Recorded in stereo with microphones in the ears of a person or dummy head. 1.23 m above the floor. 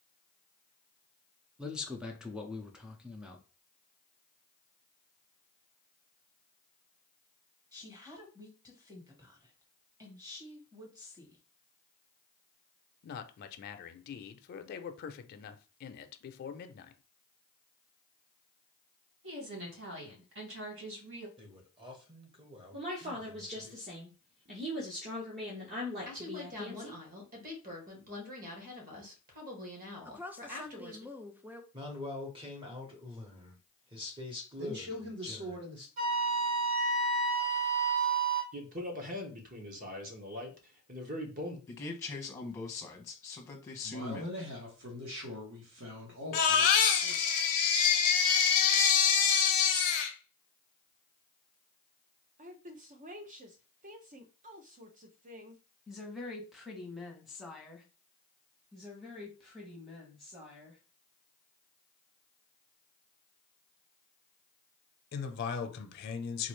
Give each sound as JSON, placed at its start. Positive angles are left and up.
{"t": 1.6, "sound": "a man speaking", "side_deg": 0, "distance_m": 0.6}
{"t": 7.7, "sound": "a woman speaking", "side_deg": -15, "distance_m": 1.3}
{"t": 13.0, "sound": "a man speaking", "side_deg": 55, "distance_m": 0.6}
{"t": 19.2, "sound": "a woman speaking", "side_deg": -60, "distance_m": 1.6}
{"t": 21.4, "sound": "a man speaking", "side_deg": -25, "distance_m": 1.1}
{"t": 22.7, "sound": "a woman speaking", "side_deg": -40, "distance_m": 1.0}
{"t": 26.1, "sound": "a woman speaking", "side_deg": -45, "distance_m": 1.8}
{"t": 30.1, "sound": "a woman speaking", "side_deg": -10, "distance_m": 0.5}
{"t": 31.7, "sound": "a man speaking", "side_deg": -20, "distance_m": 1.2}
{"t": 34.6, "sound": "a man speaking", "side_deg": -60, "distance_m": 1.2}
{"t": 36.0, "sound": "a flute", "side_deg": -40, "distance_m": 2.5}
{"t": 38.5, "sound": "a man speaking", "side_deg": -40, "distance_m": 1.2}
{"t": 41.7, "sound": "a man speaking", "side_deg": 15, "distance_m": 0.8}
{"t": 43.8, "sound": "a man speaking", "side_deg": -70, "distance_m": 1.2}
{"t": 46.3, "sound": "a baby crying", "side_deg": 40, "distance_m": 1.0}
{"t": 52.4, "sound": "a woman speaking", "side_deg": -35, "distance_m": 0.6}
{"t": 55.9, "sound": "a woman speaking", "side_deg": 0, "distance_m": 1.0}
{"t": 58.7, "sound": "a woman speaking", "side_deg": -15, "distance_m": 1.0}
{"t": 65.1, "sound": "a man speaking", "side_deg": 55, "distance_m": 0.9}